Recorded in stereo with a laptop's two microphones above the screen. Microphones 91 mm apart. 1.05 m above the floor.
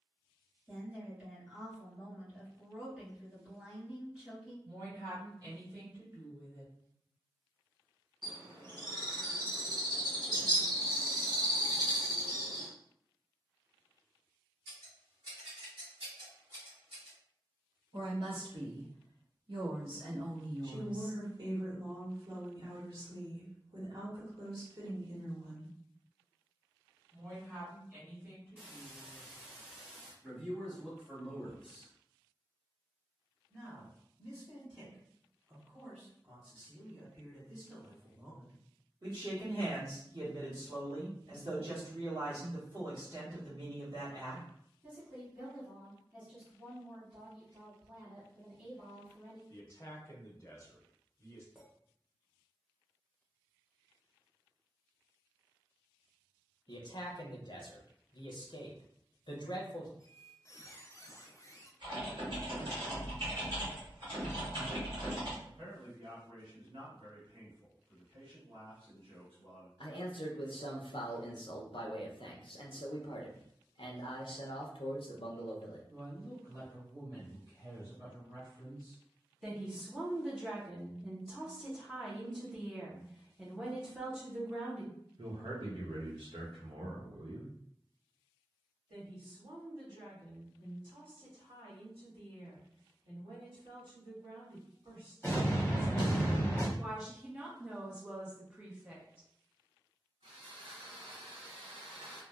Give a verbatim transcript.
Then there had been an awful moment of groping through the blinding, choking... Moyne hadn't anything to do with it. Or I must be, yours and only yours. She wore her favorite long flowing outer sleeve, without the close-fitting inner one. Moyne hadn't anything to do with it. Reviewers look for motives. Now, Miss Van Tyck, of course, Aunt Cecilia appeared at this delightful moment. We've shaken hands, he admitted slowly, as though just realizing the full extent of the meaning of that act. Physically, Villevon has just one more dog-eat-dog planet with an A-bomb for any... The attack in the desert. The... The attack in the desert. The escape. The dreadful... Apparently the operation is not very painful, for the patient laughs and jokes while... I answered with some foul insult by way of thanks, and so we parted. And I set off towards the bungalow village. Do I look like a woman who cares about a reference? Then he swung the dragon and tossed it high into the air, and when it fell to the ground it... You'll hardly be ready to start tomorrow, will you? Then he swung the dragon and tossed it high into the air, and when it fell to the ground it burst. Why should he not know as well as the prefect?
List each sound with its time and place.
0.7 s a woman speaking: 20° right (ahead or behind), 1.7 m
4.7 s a woman speaking: 40° right (ahead or behind), 1.6 m
8.2 s a bird: 50° right (ahead or behind), 1.0 m
14.7 s scissors: 70° right (ahead or behind), 1.6 m
17.9 s a woman speaking: 65° right (ahead or behind), 0.8 m
20.6 s a woman speaking: 55° right (ahead or behind), 1.2 m
27.1 s a woman speaking: 25° right (ahead or behind), 1.5 m
28.6 s a hiss: 10° right (ahead or behind), 0.9 m
30.2 s a man speaking: 15° right (ahead or behind), 1.3 m
33.5 s a man speaking: 20° right (ahead or behind), 1.2 m
39.0 s a man speaking: 50° right (ahead or behind), 1.5 m
44.8 s a woman speaking: 10° right (ahead or behind), 1.4 m
49.5 s a man speaking: 35° left (ahead or behind), 0.8 m
51.5 s a clink: 10° right (ahead or behind), 0.6 m
56.7 s a man speaking: 55° left (ahead or behind), 0.5 m
60.0 s a squeak: 35° left (ahead or behind), 0.5 m
61.8 s typing on a keyboard: 70° right (ahead or behind), 1.6 m
65.4 s a man speaking: 70° right (ahead or behind), 1.3 m
69.8 s a man speaking: 65° left (ahead or behind), 0.6 m
75.9 s a woman speaking: 40° right (ahead or behind), 1.6 m
79.4 s a woman speaking: 10° right (ahead or behind), 0.6 m
85.2 s a man speaking: 75° right (ahead or behind), 0.9 m
88.9 s a woman speaking: 65° right (ahead or behind), 1.4 m
95.2 s an explosion: 25° left (ahead or behind), 0.7 m
96.8 s a woman speaking: 15° right (ahead or behind), 0.6 m
100.2 s sawing: 60° right (ahead or behind), 2.0 m